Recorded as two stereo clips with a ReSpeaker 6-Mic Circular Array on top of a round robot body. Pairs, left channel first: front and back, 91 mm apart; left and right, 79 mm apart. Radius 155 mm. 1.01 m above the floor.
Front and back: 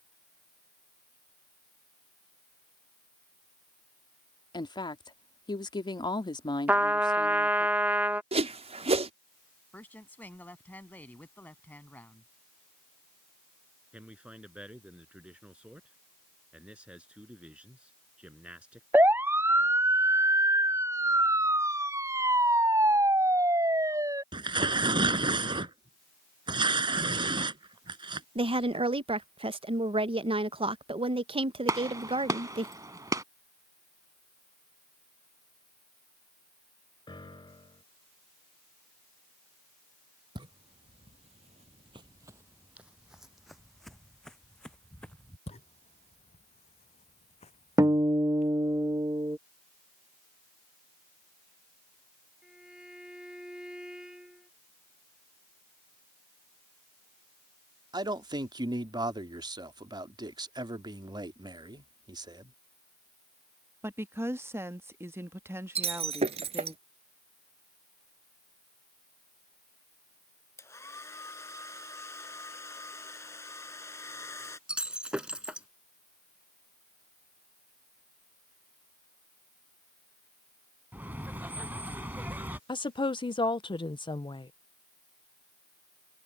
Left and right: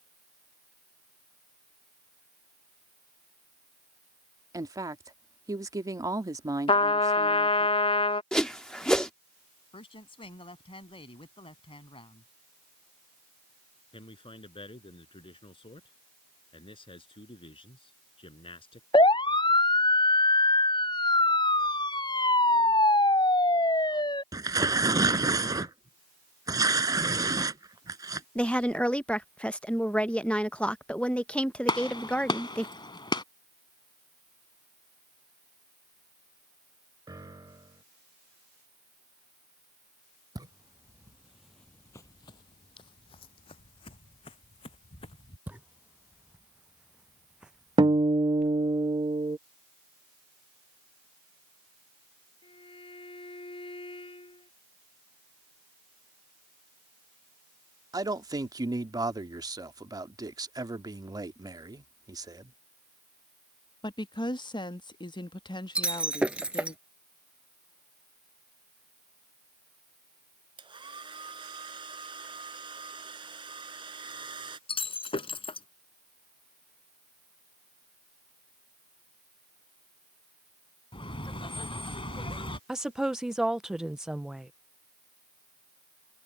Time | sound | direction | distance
4.5 | a woman speaking | 40° right | ?
6.7 | a trumpet | 105° left | ?
8.3 | a whoosh | 170° left | ?
9.7 | a woman speaking | 75° left | ?
13.9 | a man speaking | 100° left | ?
18.9 | a siren | 110° left | ?
24.3 | tearing paper | 140° right | ?
28.4 | a woman speaking | 165° left | ?
31.7 | a gunshot | 125° left | ?
37.1 | a piano | 40° right | ?
40.4 | footsteps | 140° right | ?
45.5 | footsteps | 15° right | ?
47.8 | a guitar | 125° right | ?
52.4 | a violin | 100° left | ?
57.9 | a man speaking | 135° right | ?
63.8 | a woman speaking | 115° left | ?
65.8 | breaking glass | 170° right | ?
70.6 | a hair dryer | 60° right | ?
74.7 | breaking glass | 100° left | ?
80.9 | laughter | 110° left | ?
82.7 | a woman speaking | 10° right | ?